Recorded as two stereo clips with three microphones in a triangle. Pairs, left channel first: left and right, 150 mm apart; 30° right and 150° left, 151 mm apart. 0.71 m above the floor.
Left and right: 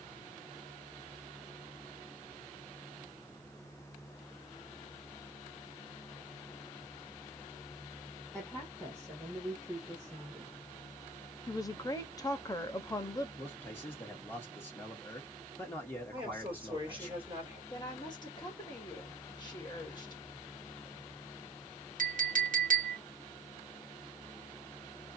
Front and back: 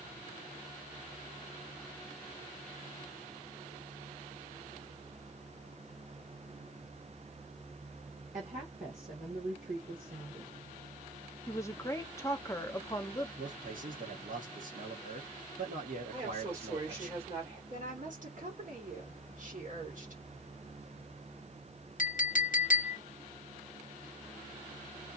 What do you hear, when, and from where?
8.3 s a woman speaking: 165° left, 1.7 m
11.5 s a woman speaking: 35° left, 0.7 m
13.4 s a man speaking: 165° left, 1.6 m
16.1 s a woman speaking: 165° right, 2.5 m
17.7 s a woman speaking: 145° left, 1.7 m
22.0 s a clink: 60° right, 0.6 m